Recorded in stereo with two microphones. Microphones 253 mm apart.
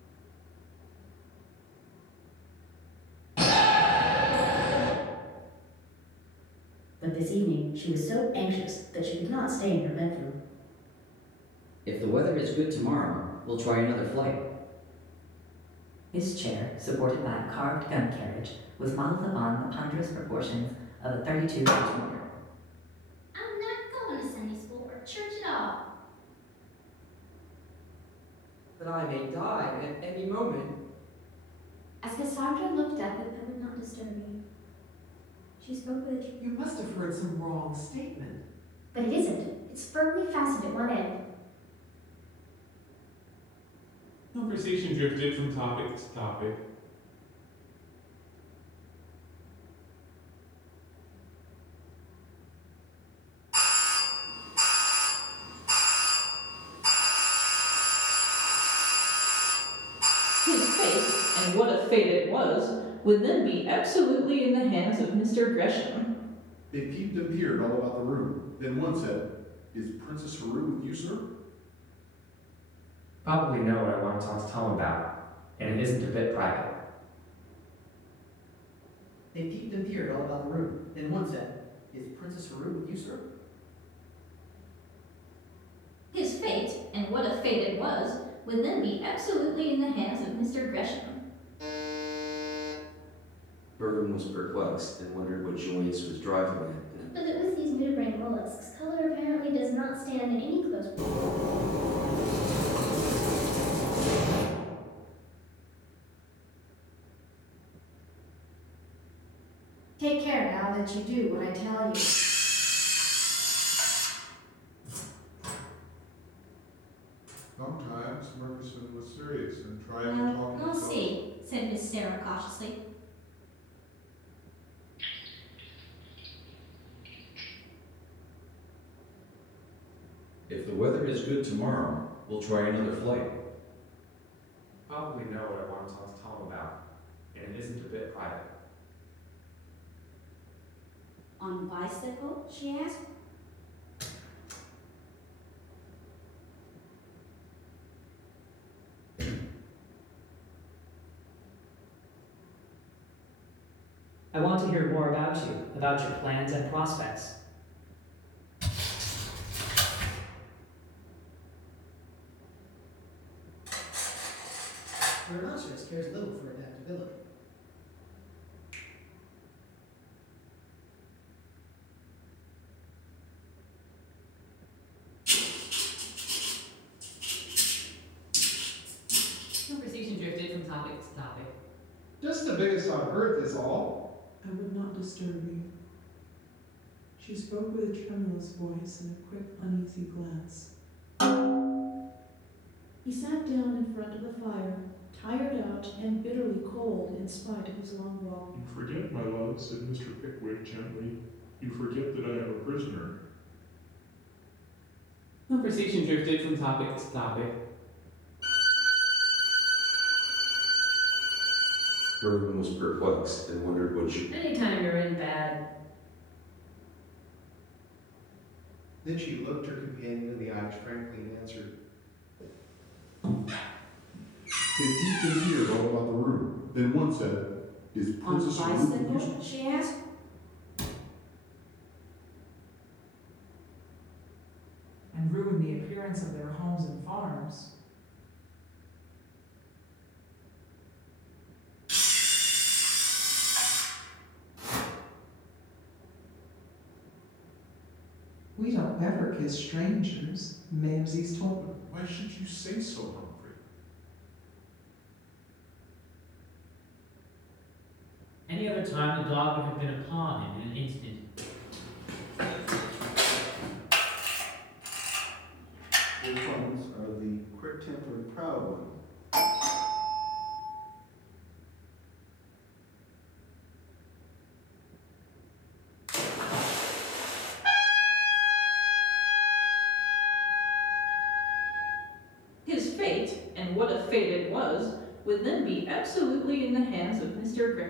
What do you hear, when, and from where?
3.4 s a shout: 20° left (ahead or behind), 1.0 m
7.0 s a woman speaking: 15° left (ahead or behind), 1.7 m
11.9 s a man speaking: 35° right (ahead or behind), 1.2 m
16.1 s a man speaking: 5° right (ahead or behind), 1.0 m
21.6 s a door slam: 55° left (ahead or behind), 1.1 m
23.3 s a woman speaking: 35° right (ahead or behind), 1.8 m
28.8 s a woman speaking: 10° left (ahead or behind), 1.8 m
32.0 s a woman speaking: centre (ahead or behind), 1.3 m
33.3 s a woman speaking: 25° left (ahead or behind), 1.8 m
36.4 s a woman speaking: 20° right (ahead or behind), 1.3 m
38.9 s a woman speaking: 35° right (ahead or behind), 1.9 m
44.3 s a man speaking: 25° right (ahead or behind), 1.6 m
53.5 s a doorbell: 10° right (ahead or behind), 1.6 m
60.5 s a woman speaking: 25° right (ahead or behind), 1.2 m
66.7 s a man speaking: 25° right (ahead or behind), 1.3 m
73.2 s a man speaking: 10° right (ahead or behind), 1.5 m
79.3 s a man speaking: 35° left (ahead or behind), 1.5 m
86.1 s a woman speaking: 15° right (ahead or behind), 1.5 m
91.6 s a buzzer: 30° right (ahead or behind), 1.0 m
93.8 s a man speaking: centre (ahead or behind), 1.6 m
97.1 s a woman speaking: 35° right (ahead or behind), 1.4 m
101.0 s a zipper: 40° left (ahead or behind), 1.9 m
110.0 s a woman speaking: 25° right (ahead or behind), 1.4 m
111.9 s a camera shutter: 35° right (ahead or behind), 0.5 m
114.8 s a cupboard door: 5° right (ahead or behind), 1.3 m
117.6 s a man speaking: 40° left (ahead or behind), 1.9 m
120.0 s a woman speaking: 35° left (ahead or behind), 1.4 m
125.0 s keys jangling: 40° right (ahead or behind), 1.4 m
130.5 s a man speaking: 40° right (ahead or behind), 1.9 m
134.9 s a man speaking: 25° right (ahead or behind), 1.4 m
141.4 s a woman speaking: 20° right (ahead or behind), 1.3 m
144.0 s a squeak: 65° left (ahead or behind), 0.6 m
149.2 s a thud: 5° right (ahead or behind), 1.1 m
154.3 s a man speaking: 30° right (ahead or behind), 1.2 m
158.6 s sawing: 35° right (ahead or behind), 2.0 m
163.7 s cutlery clinking: 65° left (ahead or behind), 1.5 m
165.2 s a man speaking: 20° left (ahead or behind), 1.7 m
168.7 s a finger snap: 20° left (ahead or behind), 1.1 m
175.3 s writing: 40° right (ahead or behind), 1.3 m
179.7 s a man speaking: 15° left (ahead or behind), 2.0 m
182.2 s a woman speaking: 20° right (ahead or behind), 1.0 m
184.4 s a woman speaking: 30° left (ahead or behind), 1.1 m
191.2 s a snare drum: 85° right, 1.4 m
193.1 s a woman speaking: 25° left (ahead or behind), 1.6 m
198.5 s a man speaking: 5° right (ahead or behind), 1.1 m
205.5 s a man speaking: 25° left (ahead or behind), 1.4 m
208.4 s a violin: 15° right (ahead or behind), 0.7 m
212.2 s a man speaking: 35° right (ahead or behind), 1.5 m
214.3 s a woman speaking: 20° left (ahead or behind), 1.9 m
219.0 s a man speaking: 35° left (ahead or behind), 1.8 m
222.4 s a squeak: centre (ahead or behind), 1.3 m
224.8 s a man speaking: 25° left (ahead or behind), 1.1 m
228.2 s a woman speaking: 25° right (ahead or behind), 1.2 m
230.8 s a cupboard door: 55° right (ahead or behind), 0.6 m
235.1 s a woman speaking: 25° right (ahead or behind), 1.3 m
241.9 s a camera shutter: 50° right (ahead or behind), 0.8 m
244.6 s a whoosh: 15° right (ahead or behind), 0.7 m
248.6 s a woman speaking: 20° left (ahead or behind), 1.0 m
251.6 s a man speaking: 10° right (ahead or behind), 1.1 m
258.5 s a man speaking: 10° left (ahead or behind), 1.9 m
261.4 s running footsteps: 65° right (ahead or behind), 0.9 m; by 263.7 s 35° right (ahead or behind), 1.0 m
263.9 s a camera shutter: 20° right (ahead or behind), 0.9 m
266.2 s a man speaking: 15° right (ahead or behind), 1.0 m
269.3 s a doorbell: 20° right (ahead or behind), 1.6 m
276.1 s a splash: 20° left (ahead or behind), 0.5 m
277.6 s a trumpet: 35° right (ahead or behind), 1.3 m
282.7 s a woman speaking: 45° left (ahead or behind), 1.7 m